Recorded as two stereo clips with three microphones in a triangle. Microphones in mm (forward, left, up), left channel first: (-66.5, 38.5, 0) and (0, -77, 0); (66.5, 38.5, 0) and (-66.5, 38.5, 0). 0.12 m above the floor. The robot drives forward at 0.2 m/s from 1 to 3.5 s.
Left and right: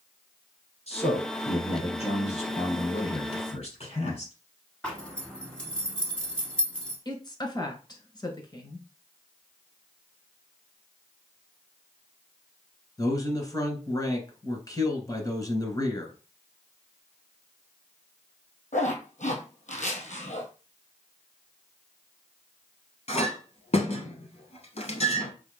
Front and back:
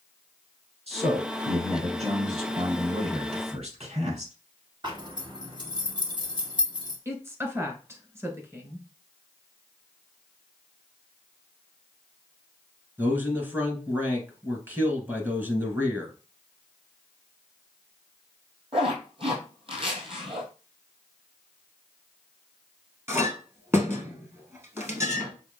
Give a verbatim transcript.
So, we have that John just found a little bit at the first cast. It's a fact, said the king. Those in the front rank were killed by those in the rear.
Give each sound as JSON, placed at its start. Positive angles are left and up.
{"t": 0.9, "sound": "a man speaking", "azimuth_deg": 145, "distance_m": 3.5}
{"t": 4.8, "sound": "a zipper", "azimuth_deg": -165, "distance_m": 1.5}
{"t": 7.0, "sound": "a woman speaking", "azimuth_deg": 125, "distance_m": 1.2}
{"t": 13.0, "sound": "a man speaking", "azimuth_deg": 120, "distance_m": 1.4}
{"t": 18.7, "sound": "a zipper", "azimuth_deg": 135, "distance_m": 2.0}
{"t": 23.1, "sound": "a clink", "azimuth_deg": 110, "distance_m": 1.2}